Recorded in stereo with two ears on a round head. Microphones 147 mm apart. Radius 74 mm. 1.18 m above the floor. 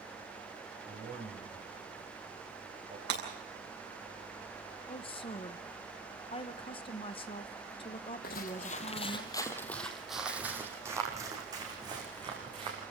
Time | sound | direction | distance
0.8 | a man speaking | 20° right (ahead or behind) | 6 m
3.1 | breaking glass | 80° right | 6.5 m
4.9 | a woman speaking | 35° left (ahead or behind) | 0.8 m
8.2 | footsteps | 60° left (ahead or behind) | 2.5 m